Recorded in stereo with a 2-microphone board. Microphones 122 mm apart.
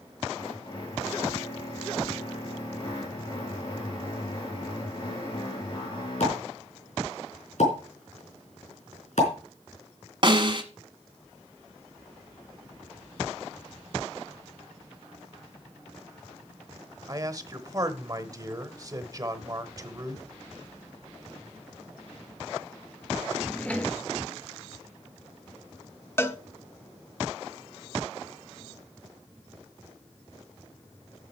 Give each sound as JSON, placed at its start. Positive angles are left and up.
{"t": 0.3, "sound": "a drill", "side_deg": 45, "distance_m": 8.5}
{"t": 6.2, "sound": "a pop", "side_deg": 70, "distance_m": 4.0}
{"t": 10.2, "sound": "a snare drum", "side_deg": -45, "distance_m": 1.2}
{"t": 17.1, "sound": "a man speaking", "side_deg": -30, "distance_m": 1.0}
{"t": 23.4, "sound": "a drawer", "side_deg": 10, "distance_m": 1.4}
{"t": 26.2, "sound": "a cowbell", "side_deg": 20, "distance_m": 0.7}